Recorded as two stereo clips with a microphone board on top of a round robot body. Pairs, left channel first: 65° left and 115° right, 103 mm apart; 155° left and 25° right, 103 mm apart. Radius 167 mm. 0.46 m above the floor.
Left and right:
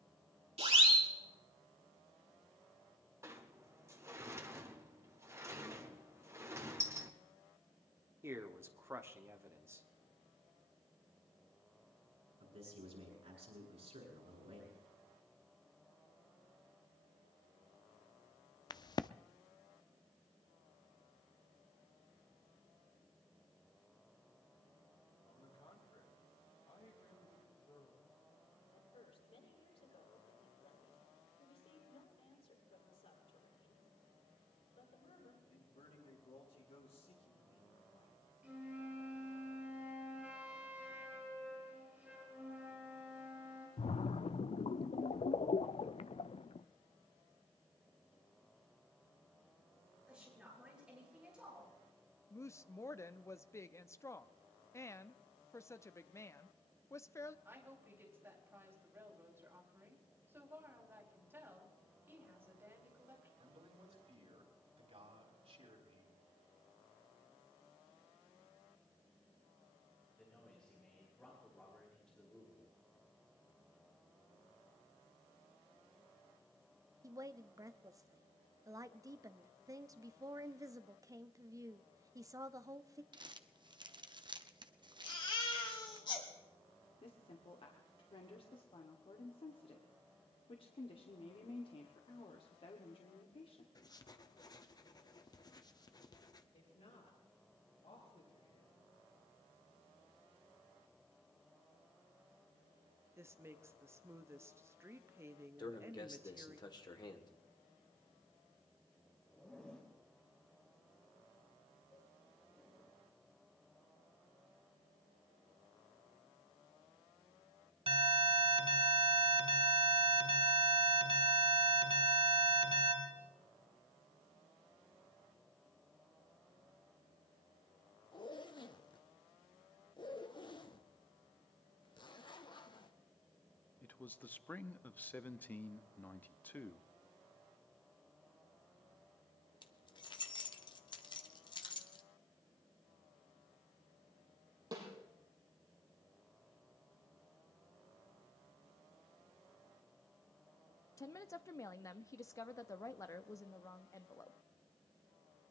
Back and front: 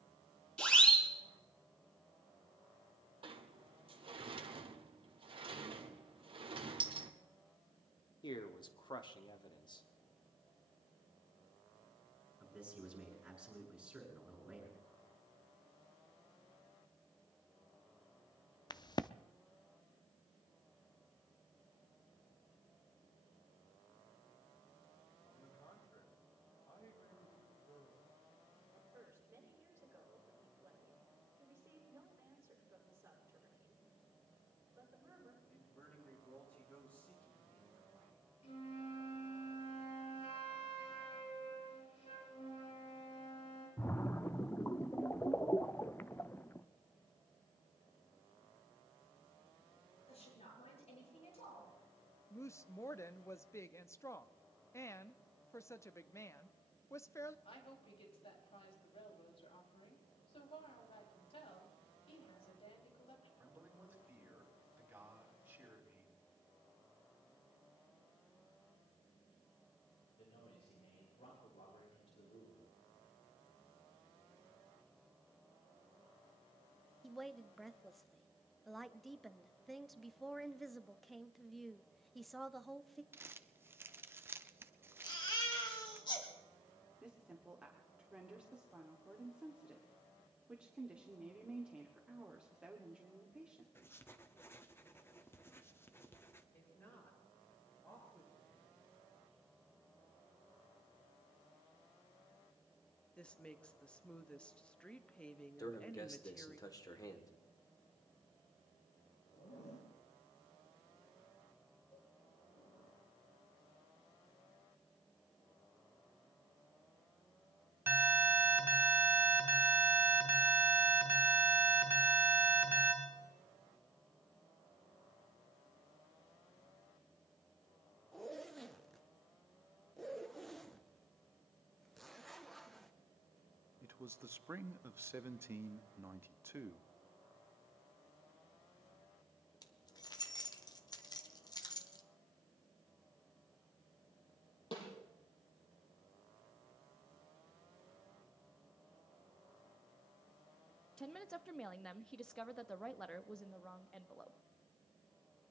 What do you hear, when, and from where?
0.6 s a siren: 125° right, 3.5 m
3.2 s a sliding door: 50° right, 1.6 m
8.2 s a man speaking: 175° right, 1.7 m
12.4 s a man speaking: 105° right, 7 m
18.7 s a crack: 110° left, 0.5 m
25.2 s a man speaking: 100° left, 4 m
28.7 s a woman speaking: 45° left, 8.5 m
35.4 s a man speaking: 80° left, 6.5 m
38.4 s a flute: 170° left, 6.5 m
43.8 s a splash: 90° left, 0.6 m
50.1 s a woman speaking: 165° left, 9.5 m
52.3 s a woman speaking: 110° left, 0.9 m
57.5 s a woman speaking: straight behind, 4.5 m
63.4 s a man speaking: 95° right, 4.5 m
70.2 s a man speaking: 150° left, 4.5 m
77.0 s a woman speaking: 115° right, 1.0 m
83.1 s crumpling: 85° right, 1.1 m
85.0 s a baby crying: 110° left, 3 m
87.0 s a woman speaking: 55° left, 1.9 m
93.8 s writing: 100° left, 1.4 m
96.5 s a woman speaking: 85° left, 9 m
103.2 s a woman speaking: 135° right, 1.3 m
105.6 s a man speaking: 105° left, 2 m
109.3 s a zipper: 150° left, 3.5 m
111.9 s a cowbell: 120° left, 3 m
117.9 s an alarm: 95° right, 5.5 m
128.1 s a zipper: 70° left, 1.2 m
133.8 s a man speaking: 15° left, 0.8 m
139.6 s keys jangling: 110° left, 1.2 m
144.7 s a snare drum: 165° right, 6.5 m
151.0 s a woman speaking: 80° left, 0.8 m